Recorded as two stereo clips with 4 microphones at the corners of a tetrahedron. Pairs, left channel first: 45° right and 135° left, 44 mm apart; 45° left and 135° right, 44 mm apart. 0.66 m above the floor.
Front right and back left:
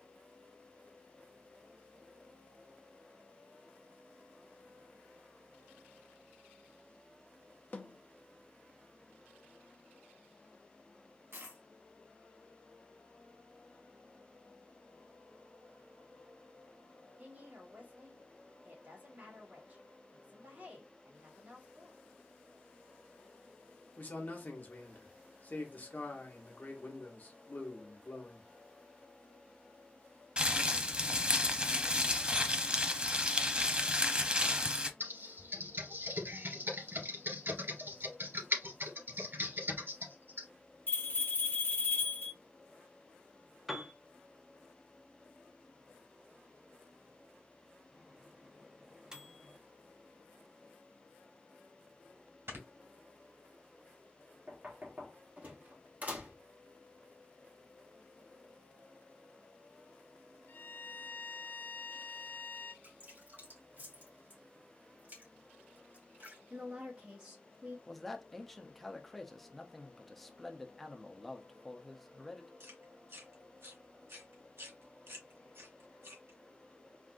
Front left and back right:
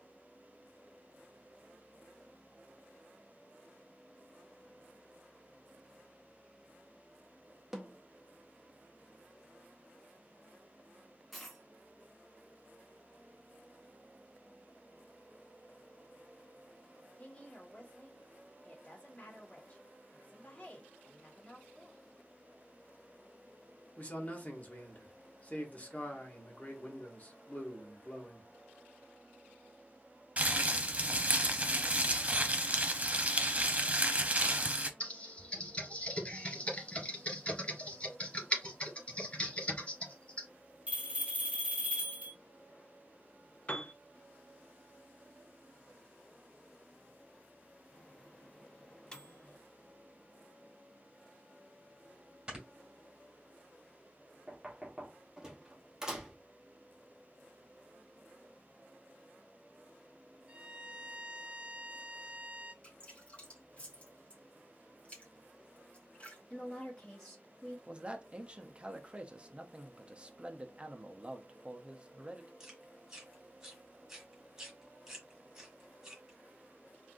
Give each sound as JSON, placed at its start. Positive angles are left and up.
{"t": 7.7, "sound": "a snare drum", "azimuth_deg": -55, "distance_m": 0.8}
{"t": 11.3, "sound": "a dropped coin", "azimuth_deg": 130, "distance_m": 1.6}
{"t": 17.2, "sound": "a woman speaking", "azimuth_deg": 95, "distance_m": 2.0}
{"t": 24.0, "sound": "a man speaking", "azimuth_deg": -5, "distance_m": 1.2}
{"t": 30.4, "sound": "crumpling", "azimuth_deg": -170, "distance_m": 0.6}
{"t": 35.0, "sound": "typing on a keyboard", "azimuth_deg": 105, "distance_m": 2.0}
{"t": 40.9, "sound": "a bell", "azimuth_deg": -80, "distance_m": 0.8}
{"t": 43.7, "sound": "a piano", "azimuth_deg": 55, "distance_m": 0.7}
{"t": 47.9, "sound": "a microwave", "azimuth_deg": 85, "distance_m": 0.6}
{"t": 52.5, "sound": "snoring", "azimuth_deg": 150, "distance_m": 2.0}
{"t": 54.5, "sound": "knocking", "azimuth_deg": 155, "distance_m": 0.9}
{"t": 60.5, "sound": "a violin", "azimuth_deg": -80, "distance_m": 0.6}
{"t": 62.8, "sound": "dripping", "azimuth_deg": 105, "distance_m": 1.9}
{"t": 66.5, "sound": "a woman speaking", "azimuth_deg": 115, "distance_m": 1.3}
{"t": 67.9, "sound": "a man speaking", "azimuth_deg": -125, "distance_m": 0.5}
{"t": 72.6, "sound": "chewing", "azimuth_deg": 145, "distance_m": 1.4}